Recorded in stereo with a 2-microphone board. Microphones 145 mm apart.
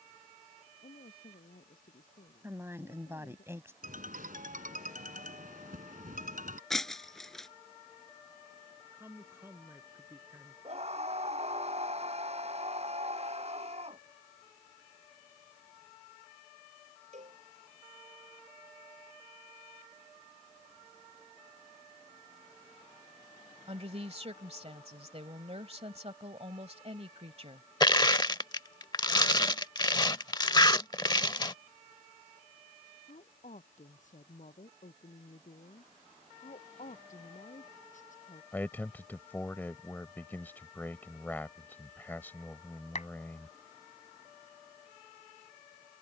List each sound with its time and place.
0.8 s a woman speaking: 80° left
2.4 s a woman speaking: 15° right (ahead or behind)
3.8 s a ringtone: 75° right (ahead or behind)
6.7 s breaking glass: centre (ahead or behind)
8.9 s a woman speaking: 15° right (ahead or behind)
10.7 s a scream: 45° right (ahead or behind)
17.1 s a cowbell: 55° right (ahead or behind)
23.7 s a woman speaking: 45° right (ahead or behind)
27.8 s crushing: 30° left (ahead or behind)
33.1 s a woman speaking: 60° left (ahead or behind)
38.5 s a man speaking: 15° left (ahead or behind)
43.0 s a clap: 55° left (ahead or behind)